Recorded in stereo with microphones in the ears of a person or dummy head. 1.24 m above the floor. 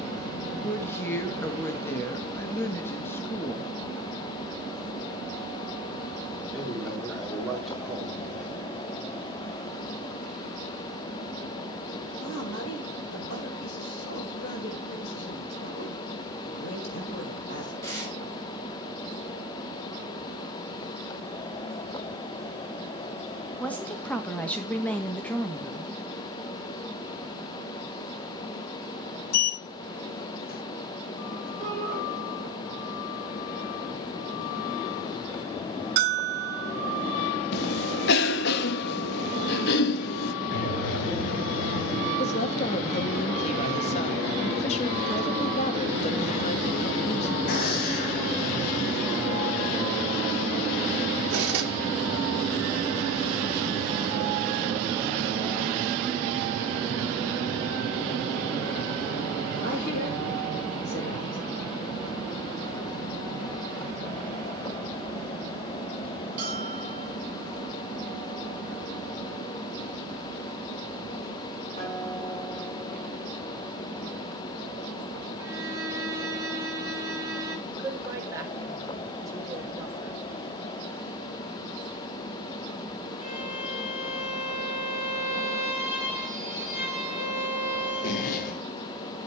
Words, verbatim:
Wood here or wood there. My moon is in school. Remember, I want to home. Oh, honey, the butter is so rugged and rich to the tongue. Great emperor classic. Wasn't it proper I should remain in the drawing room?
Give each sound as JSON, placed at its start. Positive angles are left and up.
{"t": 0.5, "sound": "a woman speaking", "side_deg": 15, "distance_m": 1.7}
{"t": 6.5, "sound": "a man speaking", "side_deg": 0, "distance_m": 4.0}
{"t": 12.2, "sound": "a woman speaking", "side_deg": 70, "distance_m": 4.5}
{"t": 17.8, "sound": "tearing paper", "side_deg": 15, "distance_m": 7.0}
{"t": 23.6, "sound": "a woman speaking", "side_deg": 5, "distance_m": 1.1}
{"t": 29.3, "sound": "a sliding door", "side_deg": 45, "distance_m": 0.6}
{"t": 31.6, "sound": "a shout", "side_deg": 25, "distance_m": 7.0}
{"t": 36.0, "sound": "a bell", "side_deg": -55, "distance_m": 1.5}
{"t": 37.5, "sound": "a cough", "side_deg": 65, "distance_m": 1.3}
{"t": 40.5, "sound": "breathing", "side_deg": 70, "distance_m": 5.5}
{"t": 42.2, "sound": "a woman speaking", "side_deg": 40, "distance_m": 2.0}
{"t": 47.5, "sound": "a gunshot", "side_deg": 50, "distance_m": 3.0}
{"t": 51.3, "sound": "cutlery clinking", "side_deg": -80, "distance_m": 2.0}
{"t": 59.6, "sound": "a woman speaking", "side_deg": 60, "distance_m": 4.0}
{"t": 66.4, "sound": "a bell", "side_deg": -40, "distance_m": 4.0}
{"t": 71.8, "sound": "a guitar", "side_deg": 30, "distance_m": 4.5}
{"t": 75.4, "sound": "a violin", "side_deg": -15, "distance_m": 4.0}
{"t": 77.7, "sound": "a woman speaking", "side_deg": -15, "distance_m": 4.0}
{"t": 83.2, "sound": "a violin", "side_deg": 30, "distance_m": 9.5}
{"t": 88.0, "sound": "a zipper", "side_deg": 45, "distance_m": 1.1}